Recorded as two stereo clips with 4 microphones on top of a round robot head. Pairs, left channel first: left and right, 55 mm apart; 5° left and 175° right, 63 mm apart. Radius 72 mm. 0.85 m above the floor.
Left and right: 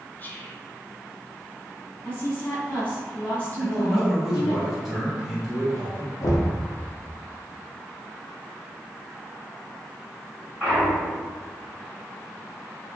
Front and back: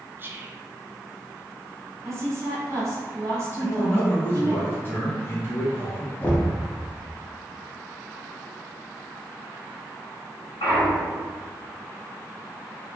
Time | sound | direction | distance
0.2 | whispering | 140° left | 0.6 m
2.0 | a woman speaking | 155° left | 1.3 m
3.6 | a man speaking | 5° right | 0.9 m
6.2 | knocking | 70° left | 0.7 m
10.6 | a clunk | straight ahead | 1.5 m